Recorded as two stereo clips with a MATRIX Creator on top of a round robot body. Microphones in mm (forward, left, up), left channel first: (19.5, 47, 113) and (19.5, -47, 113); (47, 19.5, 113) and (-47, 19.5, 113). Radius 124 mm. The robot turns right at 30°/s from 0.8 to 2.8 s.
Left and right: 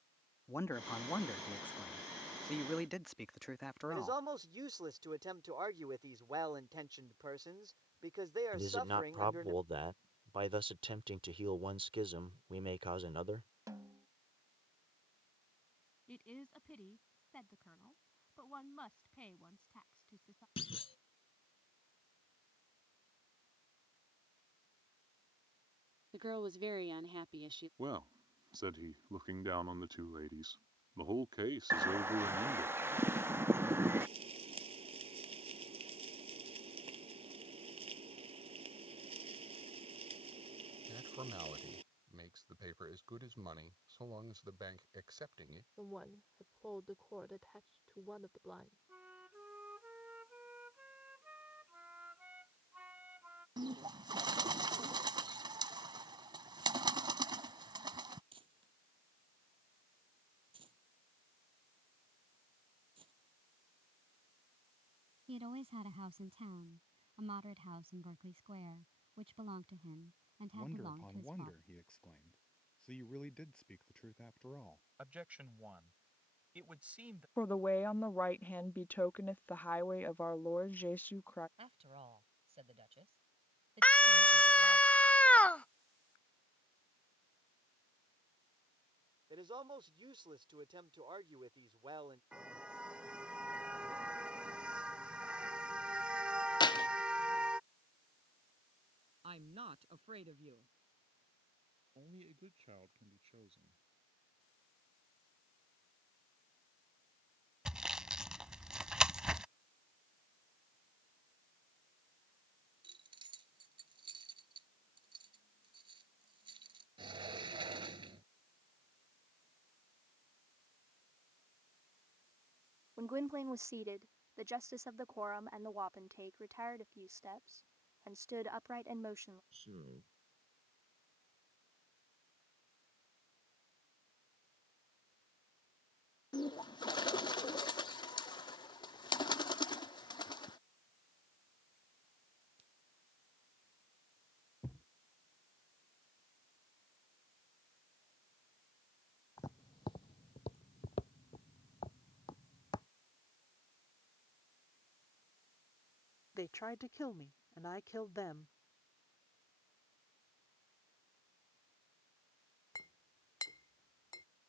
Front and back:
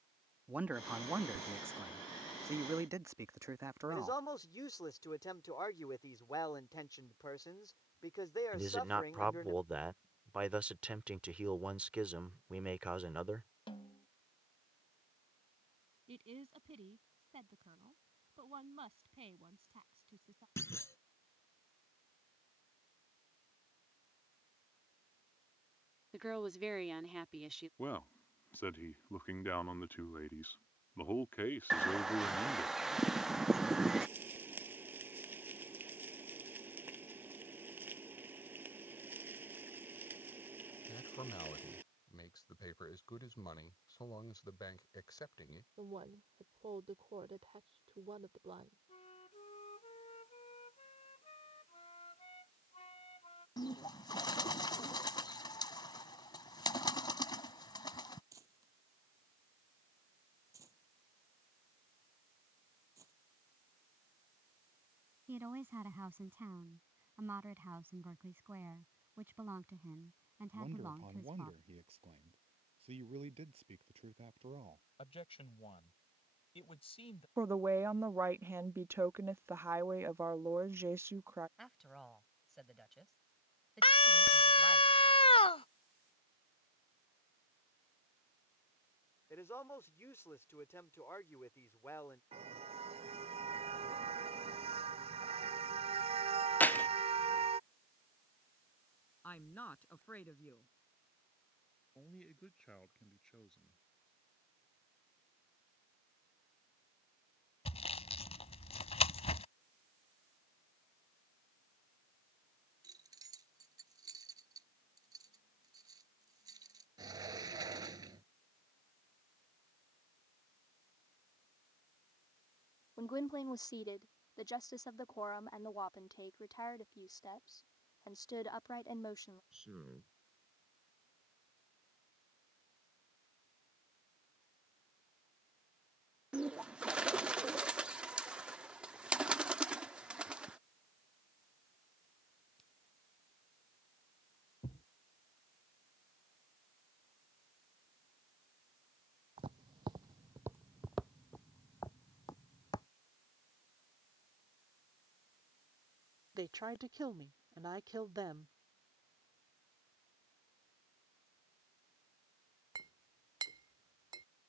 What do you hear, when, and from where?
0.5 s a man speaking: 120° left; by 4.2 s straight behind
3.9 s a man speaking: 45° right
8.5 s a man speaking: 105° right
13.7 s a snare drum: 35° right
16.1 s a woman speaking: 170° left
20.6 s a clunk: 60° left
26.1 s a woman speaking: 95° right
27.8 s a man speaking: 65° right
31.7 s a bird: 100° right
34.0 s frying: 110° right
40.9 s a man speaking: 45° right
45.8 s a woman speaking: straight behind
48.9 s a flute: 15° right
53.6 s a bird: 45° right
58.3 s crumpling: 125° right
65.3 s a woman speaking: 110° right
70.5 s a man speaking: 170° left
75.0 s a man speaking: 15° right
77.4 s a woman speaking: 145° left
81.6 s a man speaking: 90° right
83.8 s a scream: 15° left
89.3 s a man speaking: 65° right
92.3 s a car horn: 170° right
96.6 s keys jangling: 65° left
99.2 s a woman speaking: 75° right
102.0 s a man speaking: 85° right
107.7 s sawing: 5° right
112.8 s keys jangling: 130° right
117.0 s a sliding door: 130° right
123.0 s a woman speaking: 35° right
129.5 s a man speaking: 95° right
136.3 s a bird: 100° left
142.6 s a finger snap: 80° right
144.6 s a thud: 20° left
149.4 s footsteps: 150° left; by 152.9 s 45° left
156.3 s a woman speaking: 145° left
162.8 s a clink: 140° left